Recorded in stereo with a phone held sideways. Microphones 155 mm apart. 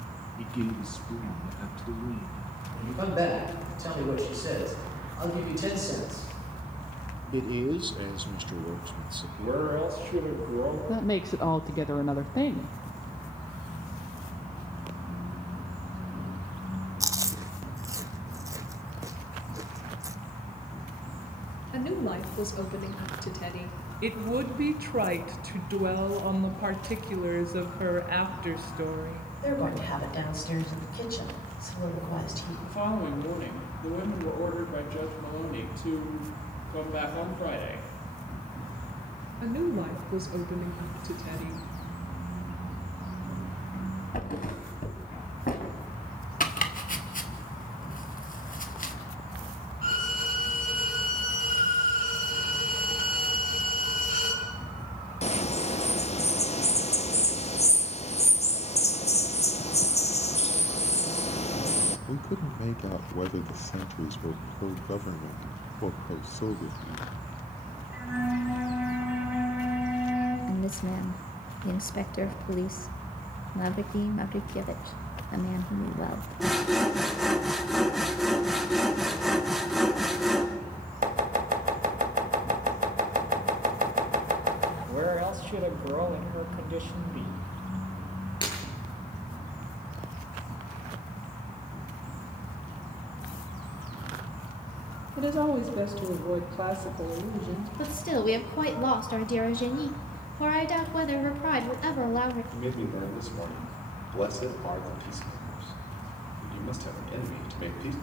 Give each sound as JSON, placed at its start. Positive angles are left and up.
{"t": 0.4, "sound": "a man speaking", "side_deg": 5, "distance_m": 1.8}
{"t": 2.7, "sound": "a man speaking", "side_deg": -20, "distance_m": 8.5}
{"t": 7.3, "sound": "a man speaking", "side_deg": -30, "distance_m": 1.1}
{"t": 9.4, "sound": "a man speaking", "side_deg": -70, "distance_m": 3.0}
{"t": 10.9, "sound": "a woman speaking", "side_deg": 20, "distance_m": 0.6}
{"t": 17.0, "sound": "chewing", "side_deg": -20, "distance_m": 0.7}
{"t": 21.7, "sound": "a woman speaking", "side_deg": 70, "distance_m": 2.5}
{"t": 24.0, "sound": "a woman speaking", "side_deg": -75, "distance_m": 1.5}
{"t": 29.4, "sound": "a woman speaking", "side_deg": 75, "distance_m": 8.5}
{"t": 32.6, "sound": "a woman speaking", "side_deg": 60, "distance_m": 3.5}
{"t": 39.4, "sound": "a woman speaking", "side_deg": -80, "distance_m": 1.6}
{"t": 44.1, "sound": "a thud", "side_deg": 60, "distance_m": 3.5}
{"t": 46.4, "sound": "chopping", "side_deg": 60, "distance_m": 1.6}
{"t": 49.8, "sound": "a violin", "side_deg": -70, "distance_m": 5.0}
{"t": 55.2, "sound": "a bird", "side_deg": 40, "distance_m": 0.7}
{"t": 62.1, "sound": "a man speaking", "side_deg": 45, "distance_m": 0.7}
{"t": 67.9, "sound": "a flute", "side_deg": -10, "distance_m": 3.0}
{"t": 70.5, "sound": "a woman speaking", "side_deg": 65, "distance_m": 1.2}
{"t": 76.4, "sound": "sawing", "side_deg": 0, "distance_m": 2.5}
{"t": 81.0, "sound": "chopping", "side_deg": -65, "distance_m": 2.5}
{"t": 84.9, "sound": "a man speaking", "side_deg": -55, "distance_m": 2.0}
{"t": 88.4, "sound": "breaking glass", "side_deg": 30, "distance_m": 9.0}
{"t": 95.2, "sound": "a woman speaking", "side_deg": -35, "distance_m": 3.0}
{"t": 97.8, "sound": "a woman speaking", "side_deg": 60, "distance_m": 2.5}
{"t": 102.5, "sound": "a man speaking", "side_deg": 45, "distance_m": 5.5}